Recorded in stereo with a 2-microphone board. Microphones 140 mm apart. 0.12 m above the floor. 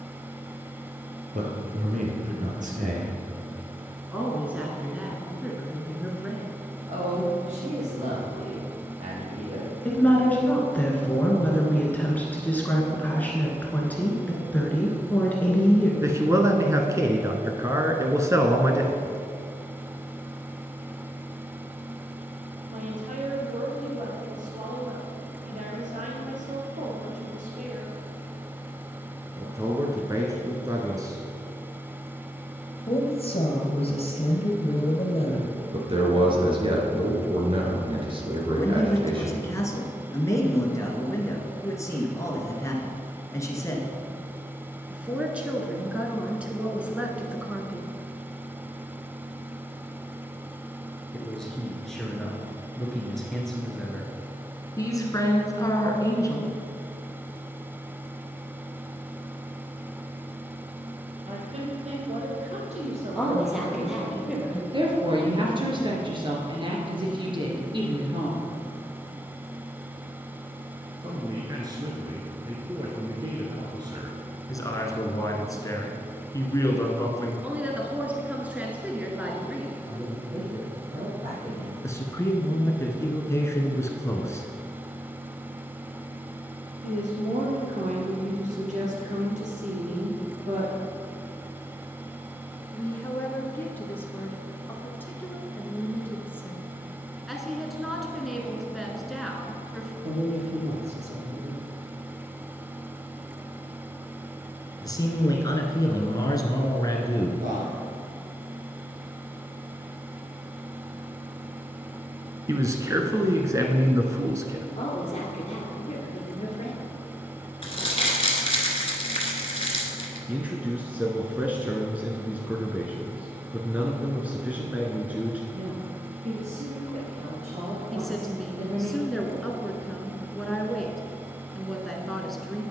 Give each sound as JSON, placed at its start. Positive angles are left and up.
{"t": 1.3, "sound": "a man speaking", "side_deg": -60, "distance_m": 3.0}
{"t": 4.1, "sound": "a woman speaking", "side_deg": -10, "distance_m": 1.4}
{"t": 6.9, "sound": "a woman speaking", "side_deg": -55, "distance_m": 4.5}
{"t": 9.8, "sound": "a woman speaking", "side_deg": 10, "distance_m": 1.9}
{"t": 16.0, "sound": "a man speaking", "side_deg": -20, "distance_m": 1.1}
{"t": 22.7, "sound": "a woman speaking", "side_deg": -60, "distance_m": 3.5}
{"t": 29.4, "sound": "a man speaking", "side_deg": -25, "distance_m": 1.2}
{"t": 32.9, "sound": "a woman speaking", "side_deg": 45, "distance_m": 2.0}
{"t": 35.7, "sound": "a man speaking", "side_deg": -35, "distance_m": 2.0}
{"t": 38.5, "sound": "a man speaking", "side_deg": 20, "distance_m": 1.8}
{"t": 44.9, "sound": "a woman speaking", "side_deg": -10, "distance_m": 1.6}
{"t": 51.1, "sound": "a man speaking", "side_deg": 5, "distance_m": 1.5}
{"t": 54.8, "sound": "a woman speaking", "side_deg": 25, "distance_m": 1.5}
{"t": 61.3, "sound": "a woman speaking", "side_deg": -50, "distance_m": 3.5}
{"t": 63.1, "sound": "a woman speaking", "side_deg": -5, "distance_m": 3.0}
{"t": 64.7, "sound": "a woman speaking", "side_deg": -35, "distance_m": 2.5}
{"t": 71.0, "sound": "a man speaking", "side_deg": -25, "distance_m": 1.5}
{"t": 74.5, "sound": "a man speaking", "side_deg": 25, "distance_m": 1.4}
{"t": 77.4, "sound": "a woman speaking", "side_deg": -10, "distance_m": 1.3}
{"t": 79.9, "sound": "a man speaking", "side_deg": -45, "distance_m": 3.5}
{"t": 81.8, "sound": "a man speaking", "side_deg": 20, "distance_m": 1.2}
{"t": 86.8, "sound": "a woman speaking", "side_deg": -60, "distance_m": 3.5}
{"t": 92.7, "sound": "a woman speaking", "side_deg": 15, "distance_m": 1.3}
{"t": 97.3, "sound": "a woman speaking", "side_deg": 0, "distance_m": 1.5}
{"t": 100.0, "sound": "a man speaking", "side_deg": -50, "distance_m": 2.5}
{"t": 104.8, "sound": "a man speaking", "side_deg": 25, "distance_m": 1.2}
{"t": 107.4, "sound": "a man speaking", "side_deg": -70, "distance_m": 4.0}
{"t": 112.5, "sound": "a man speaking", "side_deg": -20, "distance_m": 1.1}
{"t": 114.8, "sound": "a woman speaking", "side_deg": 45, "distance_m": 2.0}
{"t": 117.6, "sound": "crumpling", "side_deg": 40, "distance_m": 2.0}
{"t": 120.3, "sound": "a man speaking", "side_deg": -10, "distance_m": 1.2}
{"t": 125.5, "sound": "a woman speaking", "side_deg": -50, "distance_m": 2.0}
{"t": 127.9, "sound": "a woman speaking", "side_deg": 0, "distance_m": 1.4}